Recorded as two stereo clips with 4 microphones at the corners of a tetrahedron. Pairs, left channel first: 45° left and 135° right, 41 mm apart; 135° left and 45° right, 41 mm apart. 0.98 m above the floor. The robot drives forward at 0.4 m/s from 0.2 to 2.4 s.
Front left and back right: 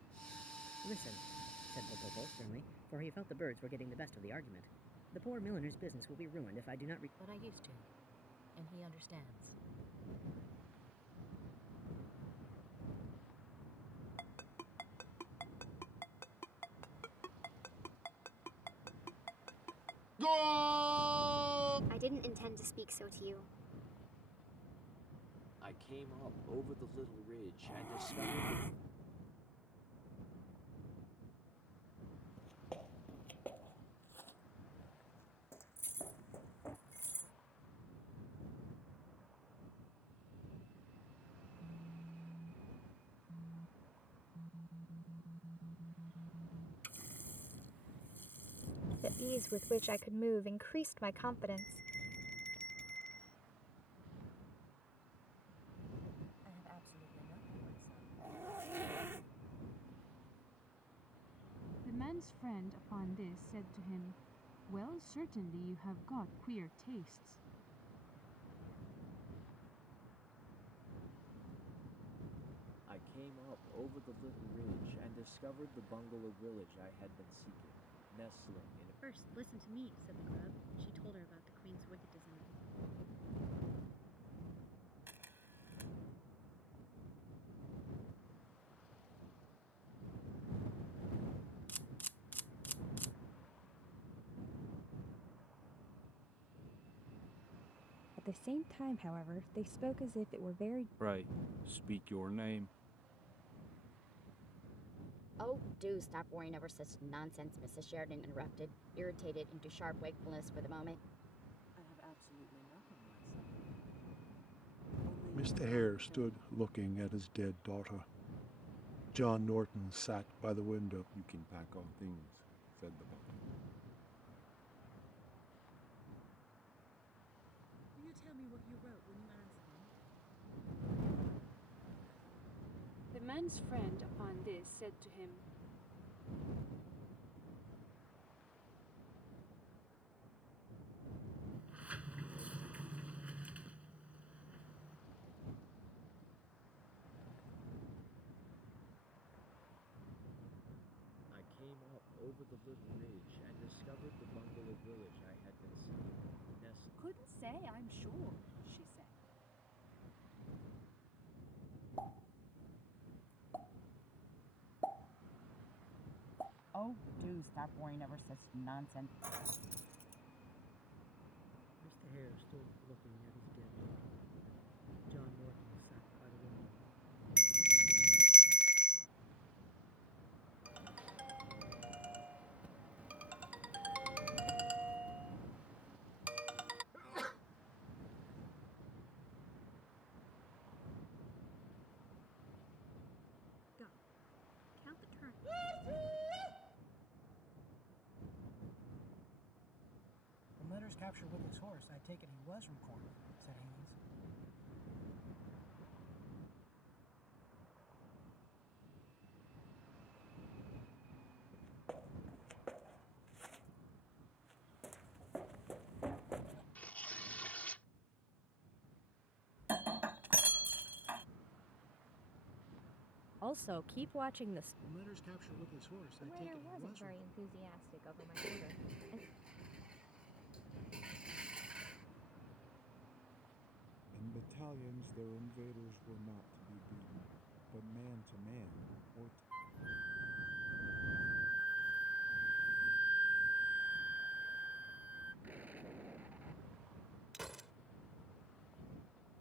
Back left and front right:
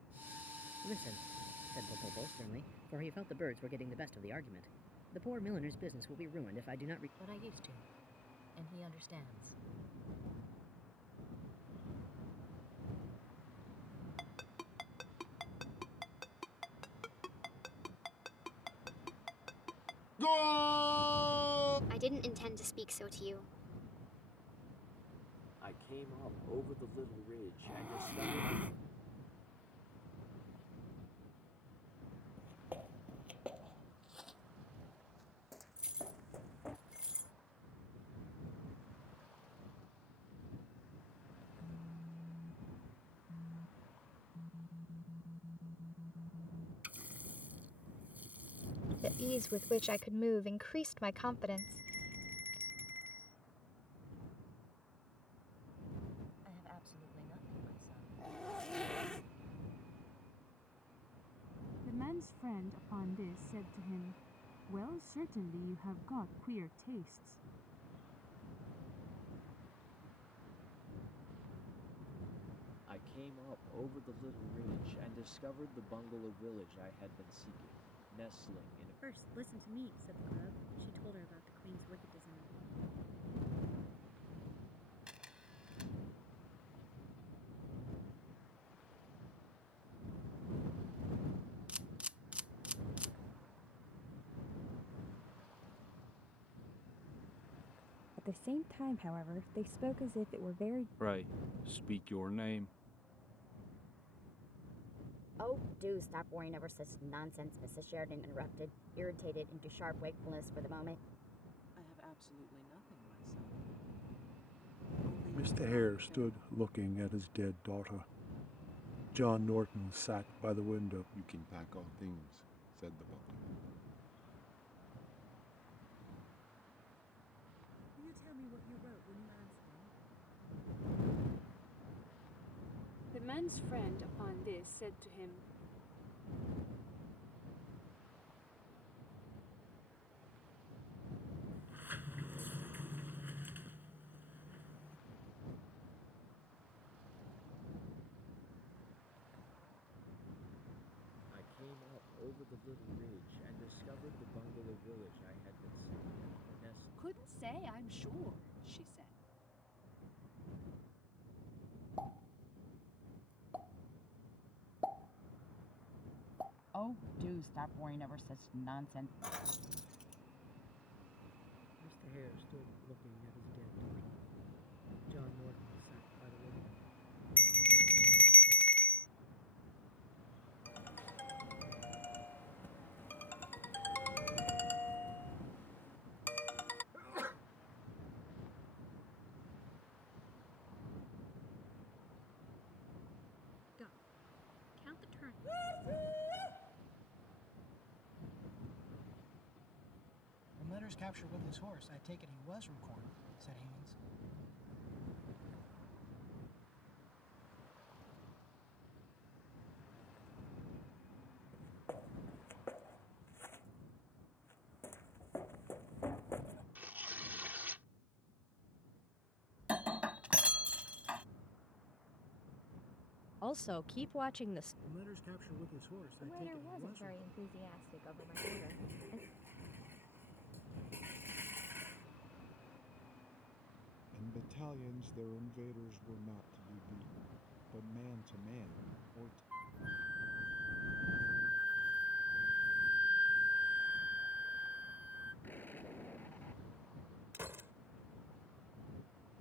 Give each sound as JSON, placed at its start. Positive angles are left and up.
{"t": 0.8, "sound": "a man speaking", "azimuth_deg": 5}
{"t": 7.2, "sound": "a woman speaking", "azimuth_deg": -90}
{"t": 14.2, "sound": "a ringtone", "azimuth_deg": 45}
{"t": 20.2, "sound": "a shout", "azimuth_deg": 170}
{"t": 21.9, "sound": "a woman speaking", "azimuth_deg": -130}
{"t": 25.6, "sound": "a man speaking", "azimuth_deg": 130}
{"t": 27.6, "sound": "a zipper", "azimuth_deg": 10}
{"t": 32.4, "sound": "footsteps", "azimuth_deg": -40}
{"t": 35.8, "sound": "keys jangling", "azimuth_deg": 25}
{"t": 41.4, "sound": "a phone buzzing", "azimuth_deg": -5}
{"t": 46.8, "sound": "a running tap", "azimuth_deg": 5}
{"t": 49.0, "sound": "a woman speaking", "azimuth_deg": 65}
{"t": 51.6, "sound": "a bell", "azimuth_deg": -25}
{"t": 56.5, "sound": "a woman speaking", "azimuth_deg": -100}
{"t": 58.2, "sound": "a zipper", "azimuth_deg": -150}
{"t": 61.9, "sound": "a woman speaking", "azimuth_deg": -30}
{"t": 72.9, "sound": "a man speaking", "azimuth_deg": -110}
{"t": 79.0, "sound": "a woman speaking", "azimuth_deg": -75}
{"t": 85.1, "sound": "a camera shutter", "azimuth_deg": -110}
{"t": 91.7, "sound": "a camera shutter", "azimuth_deg": 10}
{"t": 98.2, "sound": "a woman speaking", "azimuth_deg": -65}
{"t": 101.0, "sound": "a man speaking", "azimuth_deg": -170}
{"t": 105.4, "sound": "a woman speaking", "azimuth_deg": -55}
{"t": 111.8, "sound": "a woman speaking", "azimuth_deg": 60}
{"t": 115.3, "sound": "a man speaking", "azimuth_deg": -25}
{"t": 121.1, "sound": "a man speaking", "azimuth_deg": -115}
{"t": 128.0, "sound": "a woman speaking", "azimuth_deg": -55}
{"t": 133.1, "sound": "a woman speaking", "azimuth_deg": 175}
{"t": 141.5, "sound": "a sliding door", "azimuth_deg": -80}
{"t": 151.3, "sound": "a man speaking", "azimuth_deg": -85}
{"t": 157.0, "sound": "a woman speaking", "azimuth_deg": -120}
{"t": 162.0, "sound": "a pop", "azimuth_deg": 10}
{"t": 166.7, "sound": "a woman speaking", "azimuth_deg": 75}
{"t": 169.2, "sound": "keys jangling", "azimuth_deg": -115}
{"t": 171.8, "sound": "a man speaking", "azimuth_deg": -90}
{"t": 177.4, "sound": "a bell", "azimuth_deg": 170}
{"t": 180.7, "sound": "a ringtone", "azimuth_deg": 170}
{"t": 186.9, "sound": "a sneeze", "azimuth_deg": -40}
{"t": 193.8, "sound": "a woman speaking", "azimuth_deg": 35}
{"t": 195.4, "sound": "a scream", "azimuth_deg": 150}
{"t": 200.6, "sound": "a man speaking", "azimuth_deg": 60}
{"t": 211.5, "sound": "footsteps", "azimuth_deg": 110}
{"t": 216.8, "sound": "tearing paper", "azimuth_deg": -5}
{"t": 219.6, "sound": "breaking glass", "azimuth_deg": -100}
{"t": 223.4, "sound": "a woman speaking", "azimuth_deg": -160}
{"t": 224.8, "sound": "a man speaking", "azimuth_deg": -60}
{"t": 226.2, "sound": "a woman speaking", "azimuth_deg": 160}
{"t": 228.2, "sound": "dishes clattering", "azimuth_deg": -70}
{"t": 234.1, "sound": "a man speaking", "azimuth_deg": -110}
{"t": 239.5, "sound": "a flute", "azimuth_deg": -90}
{"t": 245.4, "sound": "an explosion", "azimuth_deg": 175}
{"t": 247.3, "sound": "a gunshot", "azimuth_deg": -55}